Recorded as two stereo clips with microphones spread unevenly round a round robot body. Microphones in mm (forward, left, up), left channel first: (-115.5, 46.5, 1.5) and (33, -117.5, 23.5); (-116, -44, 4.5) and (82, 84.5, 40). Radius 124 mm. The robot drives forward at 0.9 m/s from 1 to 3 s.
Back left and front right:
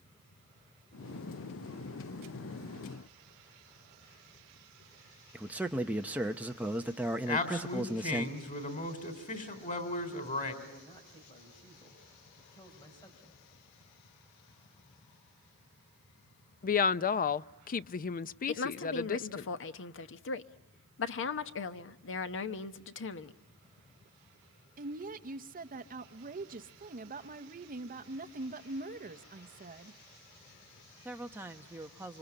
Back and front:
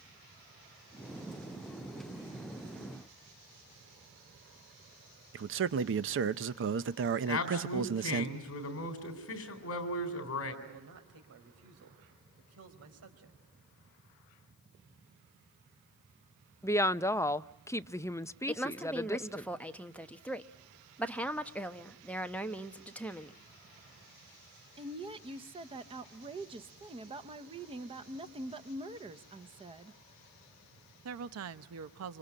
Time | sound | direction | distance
5.3 | a man speaking | 40° left | 0.8 m
7.3 | a man speaking | 175° right | 4 m
10.6 | a man speaking | 60° left | 4.5 m
16.6 | a woman speaking | 150° left | 0.5 m
18.5 | a woman speaking | 135° left | 1.1 m
24.8 | a woman speaking | 30° right | 0.9 m
31.1 | a woman speaking | 35° left | 1.0 m